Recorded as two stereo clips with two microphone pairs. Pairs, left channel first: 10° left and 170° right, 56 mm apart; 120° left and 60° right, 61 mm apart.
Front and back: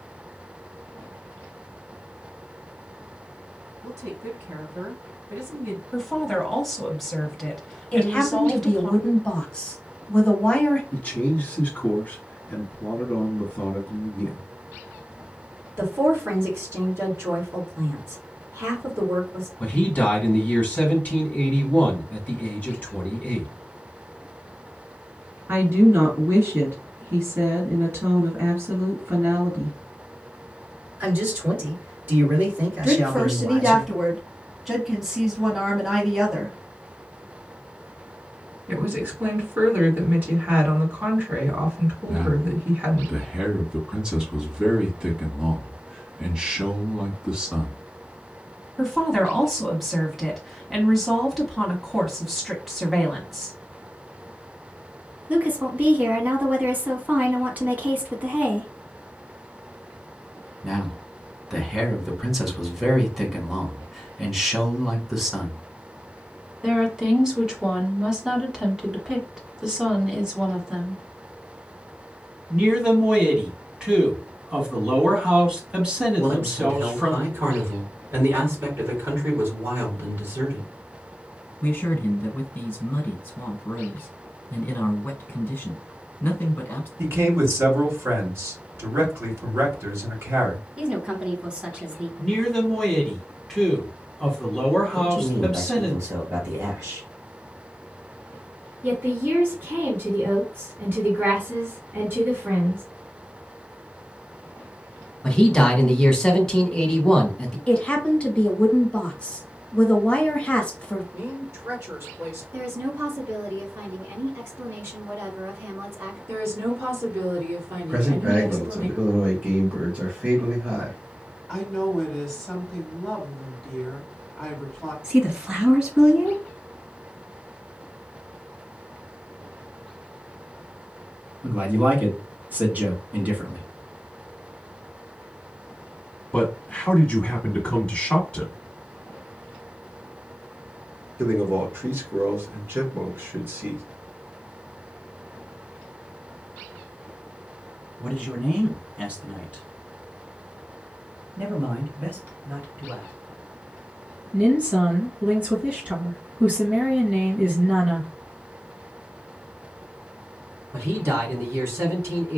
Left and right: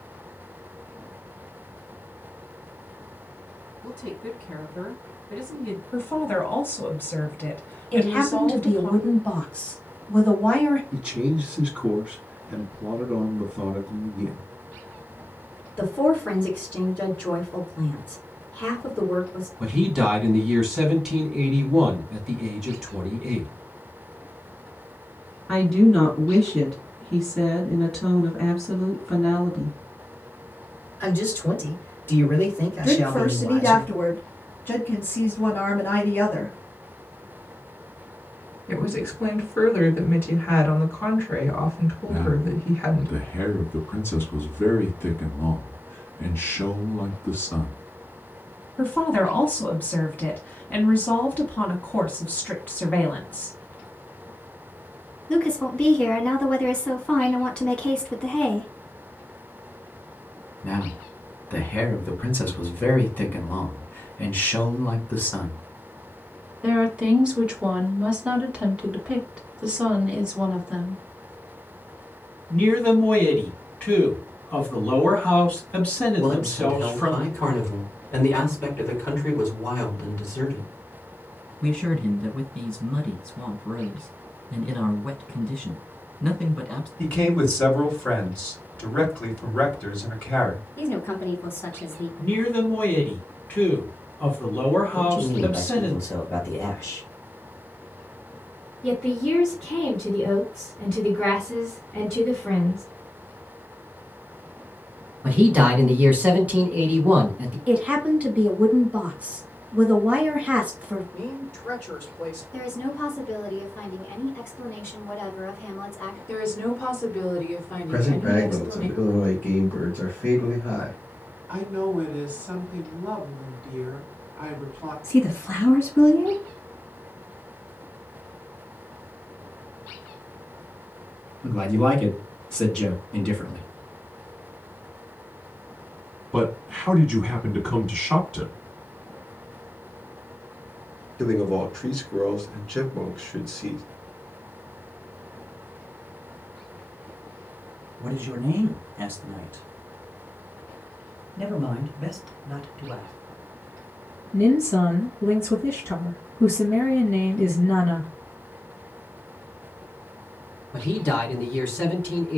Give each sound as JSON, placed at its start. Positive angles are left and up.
{"t": 3.8, "sound": "a woman speaking", "azimuth_deg": 175, "distance_m": 2.5}
{"t": 5.9, "sound": "a woman speaking", "azimuth_deg": 95, "distance_m": 1.2}
{"t": 7.9, "sound": "a woman speaking", "azimuth_deg": 65, "distance_m": 1.3}
{"t": 10.9, "sound": "a man speaking", "azimuth_deg": -20, "distance_m": 1.4}
{"t": 15.8, "sound": "a woman speaking", "azimuth_deg": 175, "distance_m": 2.0}
{"t": 19.6, "sound": "a man speaking", "azimuth_deg": 10, "distance_m": 1.5}
{"t": 25.5, "sound": "a woman speaking", "azimuth_deg": -165, "distance_m": 2.5}
{"t": 31.0, "sound": "a man speaking", "azimuth_deg": 160, "distance_m": 2.0}
{"t": 32.8, "sound": "a woman speaking", "azimuth_deg": 105, "distance_m": 1.4}
{"t": 38.7, "sound": "a woman speaking", "azimuth_deg": 160, "distance_m": 1.9}
{"t": 42.1, "sound": "a man speaking", "azimuth_deg": 130, "distance_m": 1.8}
{"t": 48.8, "sound": "a woman speaking", "azimuth_deg": 100, "distance_m": 1.6}
{"t": 55.3, "sound": "a woman speaking", "azimuth_deg": 180, "distance_m": 1.3}
{"t": 60.6, "sound": "a man speaking", "azimuth_deg": 110, "distance_m": 1.2}
{"t": 66.6, "sound": "a woman speaking", "azimuth_deg": -105, "distance_m": 1.3}
{"t": 72.5, "sound": "a man speaking", "azimuth_deg": 145, "distance_m": 1.5}
{"t": 76.2, "sound": "a man speaking", "azimuth_deg": 160, "distance_m": 3.0}
{"t": 81.6, "sound": "a man speaking", "azimuth_deg": 50, "distance_m": 1.3}
{"t": 87.0, "sound": "a man speaking", "azimuth_deg": 180, "distance_m": 2.5}
{"t": 90.8, "sound": "a woman speaking", "azimuth_deg": 135, "distance_m": 1.2}
{"t": 92.2, "sound": "a man speaking", "azimuth_deg": 95, "distance_m": 1.1}
{"t": 95.0, "sound": "a man speaking", "azimuth_deg": 170, "distance_m": 3.0}
{"t": 98.8, "sound": "a woman speaking", "azimuth_deg": -175, "distance_m": 1.9}
{"t": 105.2, "sound": "a man speaking", "azimuth_deg": -55, "distance_m": 1.1}
{"t": 107.7, "sound": "a woman speaking", "azimuth_deg": -40, "distance_m": 1.2}
{"t": 111.1, "sound": "a woman speaking", "azimuth_deg": 170, "distance_m": 2.5}
{"t": 112.5, "sound": "a woman speaking", "azimuth_deg": 160, "distance_m": 1.8}
{"t": 116.3, "sound": "a woman speaking", "azimuth_deg": 170, "distance_m": 2.0}
{"t": 117.9, "sound": "a man speaking", "azimuth_deg": 150, "distance_m": 1.5}
{"t": 121.5, "sound": "a woman speaking", "azimuth_deg": -70, "distance_m": 1.7}
{"t": 125.0, "sound": "a woman speaking", "azimuth_deg": 130, "distance_m": 1.9}
{"t": 131.4, "sound": "a man speaking", "azimuth_deg": -170, "distance_m": 1.4}
{"t": 136.3, "sound": "a man speaking", "azimuth_deg": -20, "distance_m": 1.7}
{"t": 141.2, "sound": "a man speaking", "azimuth_deg": -165, "distance_m": 1.5}
{"t": 148.0, "sound": "a man speaking", "azimuth_deg": -105, "distance_m": 1.4}
{"t": 151.4, "sound": "a man speaking", "azimuth_deg": -150, "distance_m": 1.5}
{"t": 154.3, "sound": "a woman speaking", "azimuth_deg": 140, "distance_m": 1.7}
{"t": 160.7, "sound": "a man speaking", "azimuth_deg": 180, "distance_m": 2.0}